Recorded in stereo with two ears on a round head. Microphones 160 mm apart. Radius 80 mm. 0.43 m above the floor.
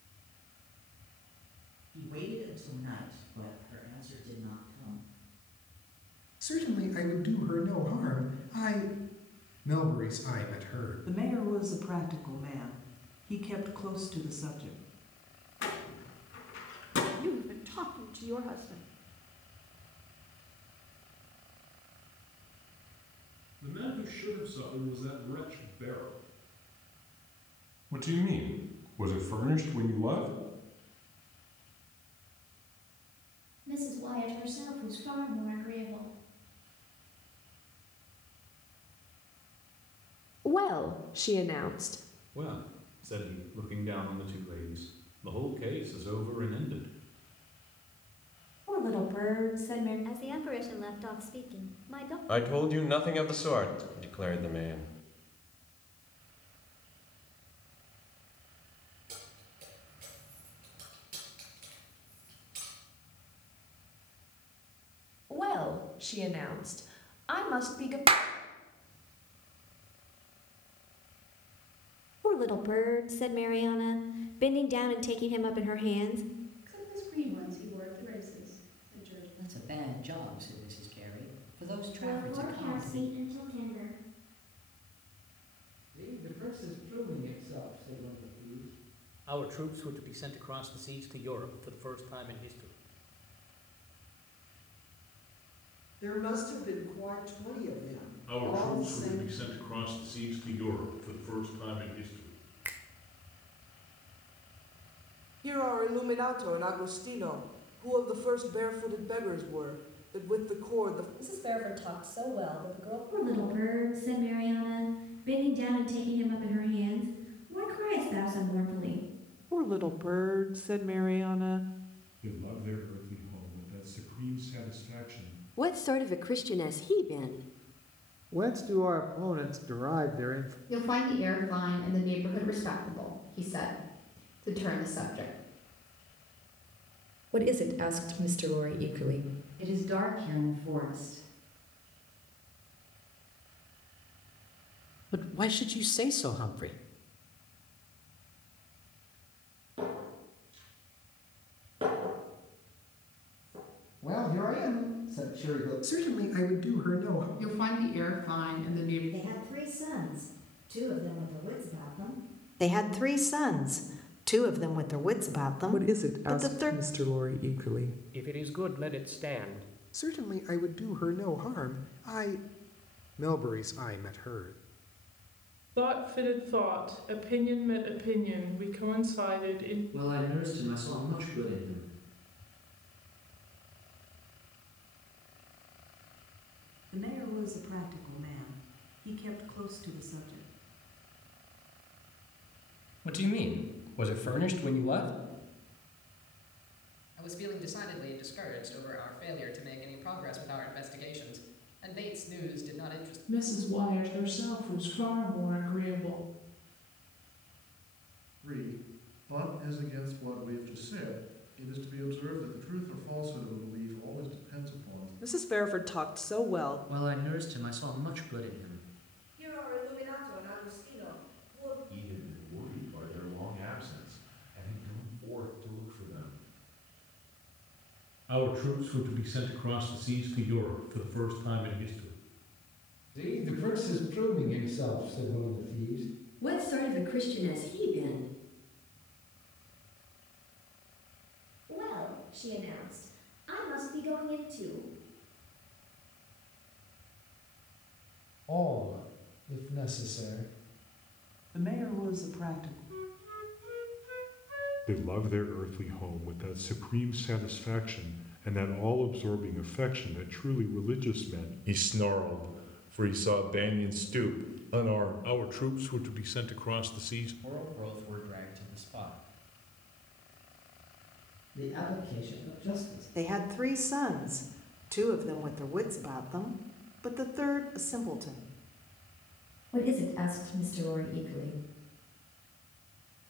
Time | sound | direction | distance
1.9 | a man speaking | 60° right (ahead or behind) | 3.5 m
6.4 | a man speaking | 55° left (ahead or behind) | 3 m
11.1 | a woman speaking | 5° right (ahead or behind) | 3.5 m
15.6 | a door slam | 80° left | 4 m
17.1 | a woman speaking | 10° right (ahead or behind) | 1.0 m
23.6 | a man speaking | 70° right (ahead or behind) | 7 m
27.9 | a man speaking | 15° right (ahead or behind) | 2.5 m
33.7 | a woman speaking | 50° right (ahead or behind) | 9.5 m
40.5 | a woman speaking | 20° left (ahead or behind) | 0.8 m
42.4 | a man speaking | 35° right (ahead or behind) | 1.8 m
48.7 | a woman speaking | 15° left (ahead or behind) | 3 m
50.0 | a woman speaking | centre (ahead or behind) | 1.8 m
52.3 | a man speaking | 5° left (ahead or behind) | 2.0 m
59.1 | keys jangling | 50° right (ahead or behind) | 7 m
65.3 | a woman speaking | centre (ahead or behind) | 2.5 m
68.1 | a clap | 30° right (ahead or behind) | 1.1 m
72.2 | a woman speaking | 40° left (ahead or behind) | 1.0 m
76.7 | a woman speaking | 55° right (ahead or behind) | 3.5 m
79.4 | a man speaking | 50° right (ahead or behind) | 2.5 m
82.0 | a woman speaking | 80° right | 5 m
85.9 | a man speaking | 80° right | 7 m
89.3 | a man speaking | 15° right (ahead or behind) | 1.6 m
96.0 | a woman speaking | 55° left (ahead or behind) | 7 m
98.3 | a man speaking | 5° left (ahead or behind) | 6.5 m
102.7 | a finger snap | 10° right (ahead or behind) | 1.0 m
105.4 | a woman speaking | 25° right (ahead or behind) | 1.6 m
111.2 | a woman speaking | 30° right (ahead or behind) | 2.5 m
113.1 | a woman speaking | 65° right (ahead or behind) | 9 m
119.5 | a woman speaking | 10° right (ahead or behind) | 0.8 m
122.2 | a man speaking | 55° right (ahead or behind) | 3.5 m
125.6 | a woman speaking | 20° left (ahead or behind) | 0.7 m
128.3 | a man speaking | 15° right (ahead or behind) | 0.8 m
130.7 | a woman speaking | 20° left (ahead or behind) | 2.5 m
137.3 | a woman speaking | 45° right (ahead or behind) | 1.7 m
139.6 | a woman speaking | 75° right (ahead or behind) | 6.5 m
145.1 | a man speaking | 25° left (ahead or behind) | 0.8 m
149.8 | a clink | 30° right (ahead or behind) | 4.5 m
154.0 | a man speaking | 25° left (ahead or behind) | 2.5 m
155.8 | a man speaking | 75° left (ahead or behind) | 3.5 m
157.4 | a woman speaking | 75° left (ahead or behind) | 5 m
159.1 | a woman speaking | 35° right (ahead or behind) | 7 m
162.6 | a woman speaking | centre (ahead or behind) | 1.3 m
165.7 | a woman speaking | 15° right (ahead or behind) | 0.8 m
168.1 | a man speaking | 10° right (ahead or behind) | 1.5 m
169.9 | a man speaking | 20° left (ahead or behind) | 0.8 m
175.8 | a woman speaking | 55° right (ahead or behind) | 1.7 m
179.9 | a man speaking | 70° right (ahead or behind) | 7.5 m
186.9 | a woman speaking | 75° right (ahead or behind) | 3.5 m
193.1 | a man speaking | 45° left (ahead or behind) | 2.5 m
197.2 | a man speaking | 60° left (ahead or behind) | 3.5 m
203.3 | a woman speaking | 50° left (ahead or behind) | 7 m
208.4 | a man speaking | 65° right (ahead or behind) | 3.5 m
215.2 | a woman speaking | 5° left (ahead or behind) | 1.0 m
216.9 | a man speaking | 70° right (ahead or behind) | 2 m
219.4 | a woman speaking | 55° right (ahead or behind) | 9.5 m
221.9 | a man speaking | 60° right (ahead or behind) | 9 m
228.3 | a man speaking | 65° right (ahead or behind) | 2 m
233.2 | a man speaking | 45° left (ahead or behind) | 8 m
236.4 | a woman speaking | 80° left | 6.5 m
241.7 | a woman speaking | 65° right (ahead or behind) | 7.5 m
248.5 | a man speaking | 30° left (ahead or behind) | 2.5 m
251.5 | a woman speaking | 5° right (ahead or behind) | 3 m
252.9 | a flute | 75° right (ahead or behind) | 1.3 m
254.9 | a man speaking | 10° left (ahead or behind) | 1.3 m
261.7 | a man speaking | 50° right (ahead or behind) | 1.5 m
265.2 | a man speaking | 50° left (ahead or behind) | 1.2 m
267.4 | a man speaking | 35° right (ahead or behind) | 2.5 m
271.6 | a man speaking | 60° left (ahead or behind) | 5.5 m
273.1 | a woman speaking | 15° right (ahead or behind) | 1.4 m
279.7 | a woman speaking | 15° left (ahead or behind) | 4.5 m